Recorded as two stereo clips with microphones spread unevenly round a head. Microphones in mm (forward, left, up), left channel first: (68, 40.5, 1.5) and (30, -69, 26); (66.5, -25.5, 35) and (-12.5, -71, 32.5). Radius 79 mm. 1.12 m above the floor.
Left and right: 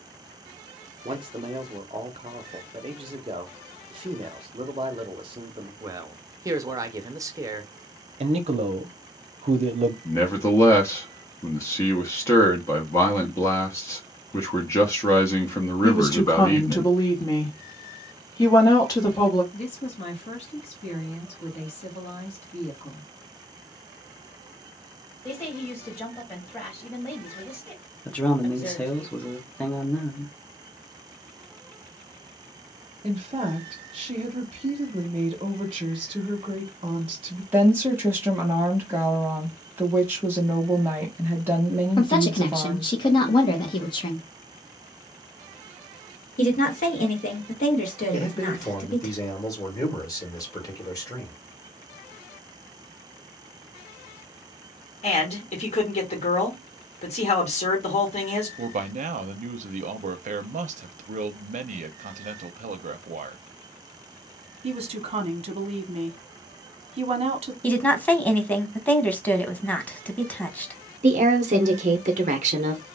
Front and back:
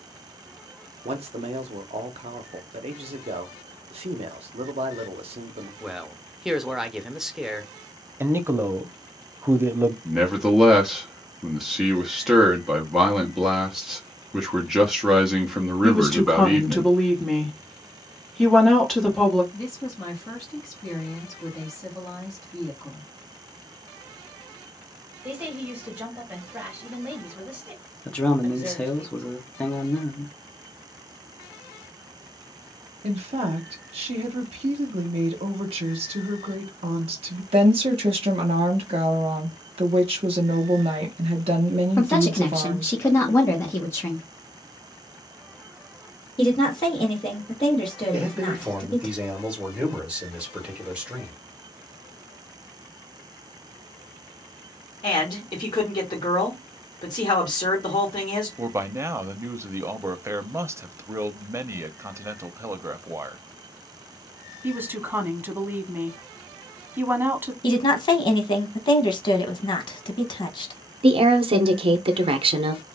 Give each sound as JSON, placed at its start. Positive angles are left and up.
{"t": 1.1, "sound": "a man speaking", "azimuth_deg": -170, "distance_m": 0.6}
{"t": 5.8, "sound": "a man speaking", "azimuth_deg": -75, "distance_m": 0.6}
{"t": 8.2, "sound": "a man speaking", "azimuth_deg": -95, "distance_m": 0.7}
{"t": 10.1, "sound": "a man speaking", "azimuth_deg": 120, "distance_m": 0.6}
{"t": 15.8, "sound": "a woman speaking", "azimuth_deg": 115, "distance_m": 0.9}
{"t": 19.5, "sound": "a woman speaking", "azimuth_deg": 90, "distance_m": 1.4}
{"t": 25.2, "sound": "a woman speaking", "azimuth_deg": 140, "distance_m": 1.4}
{"t": 28.1, "sound": "a man speaking", "azimuth_deg": 80, "distance_m": 0.6}
{"t": 33.0, "sound": "a woman speaking", "azimuth_deg": -170, "distance_m": 0.7}
{"t": 37.5, "sound": "a woman speaking", "azimuth_deg": 170, "distance_m": 0.8}
{"t": 42.0, "sound": "a woman speaking", "azimuth_deg": 90, "distance_m": 0.8}
{"t": 46.4, "sound": "a woman speaking", "azimuth_deg": 85, "distance_m": 1.2}
{"t": 48.1, "sound": "a man speaking", "azimuth_deg": 130, "distance_m": 1.2}
{"t": 55.0, "sound": "a man speaking", "azimuth_deg": 75, "distance_m": 1.4}
{"t": 58.6, "sound": "a man speaking", "azimuth_deg": -90, "distance_m": 0.5}
{"t": 64.6, "sound": "a woman speaking", "azimuth_deg": -95, "distance_m": 0.8}
{"t": 67.6, "sound": "a woman speaking", "azimuth_deg": -5, "distance_m": 1.0}
{"t": 71.0, "sound": "a woman speaking", "azimuth_deg": -145, "distance_m": 0.6}